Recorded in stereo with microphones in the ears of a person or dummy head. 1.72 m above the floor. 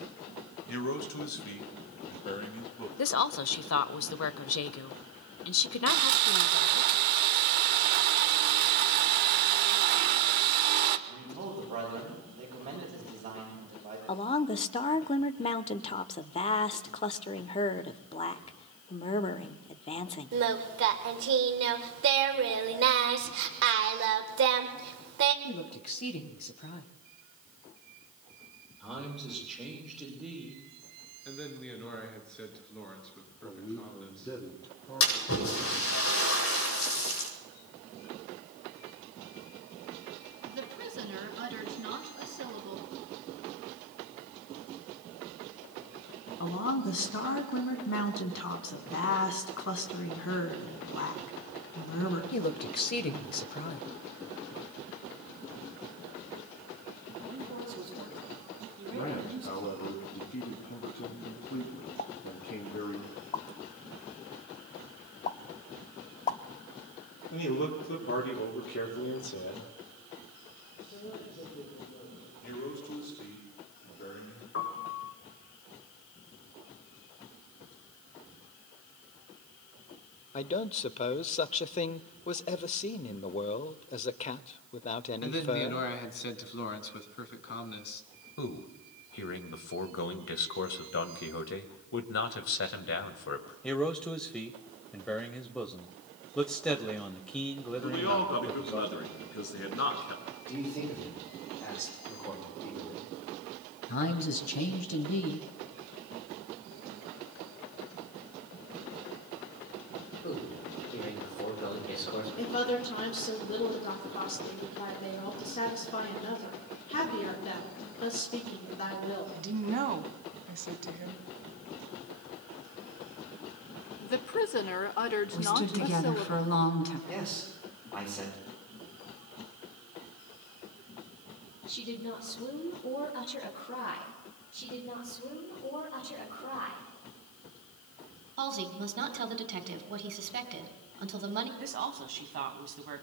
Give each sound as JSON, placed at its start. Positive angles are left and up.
{"t": 0.7, "sound": "a man speaking", "side_deg": 70, "distance_m": 1.8}
{"t": 3.0, "sound": "a woman speaking", "side_deg": 85, "distance_m": 0.7}
{"t": 5.9, "sound": "sawing", "side_deg": -50, "distance_m": 0.8}
{"t": 11.1, "sound": "a man speaking", "side_deg": -35, "distance_m": 7.0}
{"t": 14.1, "sound": "a woman speaking", "side_deg": 35, "distance_m": 0.8}
{"t": 20.3, "sound": "singing", "side_deg": -60, "distance_m": 1.1}
{"t": 25.4, "sound": "a woman speaking", "side_deg": 45, "distance_m": 1.4}
{"t": 28.8, "sound": "a man speaking", "side_deg": 0, "distance_m": 6.0}
{"t": 31.2, "sound": "a man speaking", "side_deg": 5, "distance_m": 2.5}
{"t": 33.4, "sound": "a man speaking", "side_deg": 20, "distance_m": 3.5}
{"t": 35.0, "sound": "a splash", "side_deg": 85, "distance_m": 8.0}
{"t": 40.5, "sound": "a woman speaking", "side_deg": -70, "distance_m": 2.0}
{"t": 46.4, "sound": "a woman speaking", "side_deg": 75, "distance_m": 2.5}
{"t": 52.3, "sound": "a woman speaking", "side_deg": 50, "distance_m": 0.8}
{"t": 57.2, "sound": "a man speaking", "side_deg": -30, "distance_m": 4.5}
{"t": 58.9, "sound": "a man speaking", "side_deg": 50, "distance_m": 2.0}
{"t": 62.0, "sound": "a pop", "side_deg": 40, "distance_m": 0.6}
{"t": 67.3, "sound": "a man speaking", "side_deg": 70, "distance_m": 4.5}
{"t": 70.8, "sound": "a woman speaking", "side_deg": 45, "distance_m": 5.5}
{"t": 72.4, "sound": "a man speaking", "side_deg": 65, "distance_m": 6.0}
{"t": 74.5, "sound": "a piano", "side_deg": 65, "distance_m": 2.5}
{"t": 80.3, "sound": "a man speaking", "side_deg": 35, "distance_m": 0.6}
{"t": 85.2, "sound": "a man speaking", "side_deg": 55, "distance_m": 1.6}
{"t": 88.4, "sound": "a man speaking", "side_deg": 75, "distance_m": 1.4}
{"t": 93.6, "sound": "a man speaking", "side_deg": 5, "distance_m": 0.7}
{"t": 97.8, "sound": "a man speaking", "side_deg": 80, "distance_m": 3.0}
{"t": 100.5, "sound": "a man speaking", "side_deg": 15, "distance_m": 7.0}
{"t": 103.9, "sound": "a man speaking", "side_deg": 60, "distance_m": 1.0}
{"t": 110.2, "sound": "a man speaking", "side_deg": 45, "distance_m": 6.0}
{"t": 112.4, "sound": "a woman speaking", "side_deg": 45, "distance_m": 4.0}
{"t": 119.3, "sound": "a woman speaking", "side_deg": -45, "distance_m": 1.1}
{"t": 124.0, "sound": "a woman speaking", "side_deg": 50, "distance_m": 0.5}
{"t": 125.3, "sound": "a woman speaking", "side_deg": 65, "distance_m": 2.5}
{"t": 127.1, "sound": "a man speaking", "side_deg": 10, "distance_m": 8.0}
{"t": 131.7, "sound": "a woman speaking", "side_deg": 55, "distance_m": 3.5}
{"t": 134.5, "sound": "a woman speaking", "side_deg": 45, "distance_m": 7.0}
{"t": 138.4, "sound": "a woman speaking", "side_deg": -55, "distance_m": 2.5}
{"t": 141.6, "sound": "a woman speaking", "side_deg": -50, "distance_m": 1.9}